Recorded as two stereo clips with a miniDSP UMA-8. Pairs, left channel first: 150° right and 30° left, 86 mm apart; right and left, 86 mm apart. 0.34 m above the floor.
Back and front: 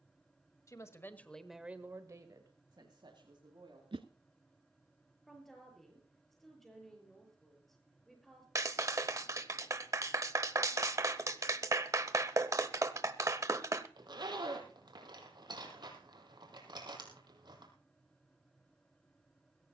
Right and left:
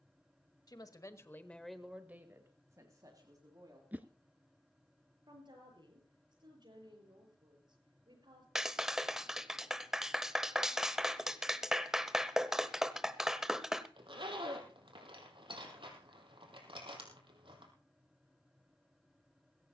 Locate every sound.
0.7 s a woman speaking: 115° right, 1.8 m; by 3.8 s 50° left, 3.5 m
3.9 s a whoosh: 15° left, 0.9 m
5.3 s a woman speaking: 125° left, 7 m
8.6 s a clap: 10° left, 0.9 m
14.0 s a zipper: 65° left, 3.5 m